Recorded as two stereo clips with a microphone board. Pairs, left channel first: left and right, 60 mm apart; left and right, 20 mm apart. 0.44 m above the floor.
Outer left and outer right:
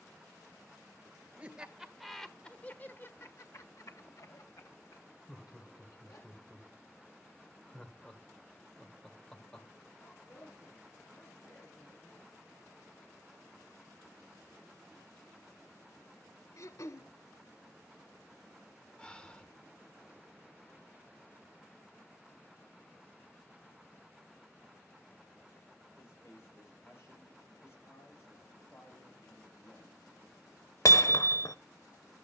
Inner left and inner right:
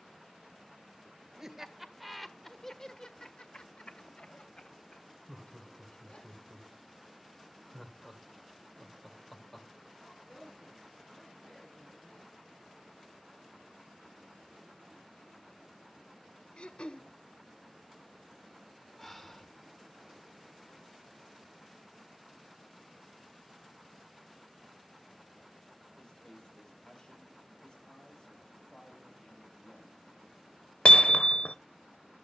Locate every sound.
1.4 s laughter: 20° right (ahead or behind), 1.7 m; by 6.3 s 70° left (ahead or behind), 4 m
5.3 s laughter: 15° left (ahead or behind), 2.0 m
10.0 s a woman speaking: 55° left (ahead or behind), 6.5 m
16.6 s throat clearing: 60° left (ahead or behind), 0.8 m
19.0 s breathing: 15° left (ahead or behind), 1.6 m
26.0 s a man speaking: 45° left (ahead or behind), 9.5 m
30.9 s hammering: 60° left (ahead or behind), 0.7 m